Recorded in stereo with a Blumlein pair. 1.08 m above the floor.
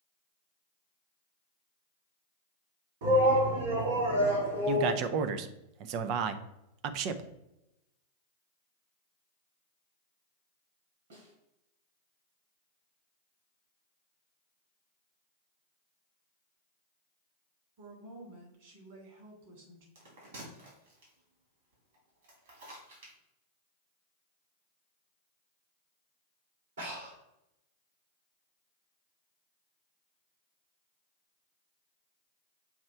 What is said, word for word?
You got your orders, and so have I. Up ship. For a moment, she lay helpless and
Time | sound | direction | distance
3.0 | a shout | 55° right | 3 m
4.7 | a man speaking | 40° right | 0.6 m
11.1 | a snare drum | 60° right | 3 m
17.8 | a woman speaking | 50° right | 2.5 m
19.9 | a bell | 60° right | 3.5 m
26.8 | breathing | 65° right | 3 m